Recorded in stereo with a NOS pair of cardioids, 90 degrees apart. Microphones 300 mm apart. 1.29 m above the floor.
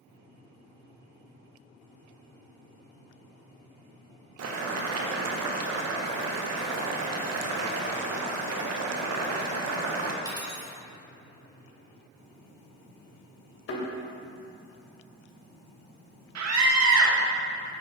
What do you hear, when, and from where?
4.4 s boiling: 60° right, 1.3 m
10.2 s cutlery clinking: 15° right, 1.6 m
13.7 s a thud: 45° left, 3 m
16.4 s a scream: 60° right, 2 m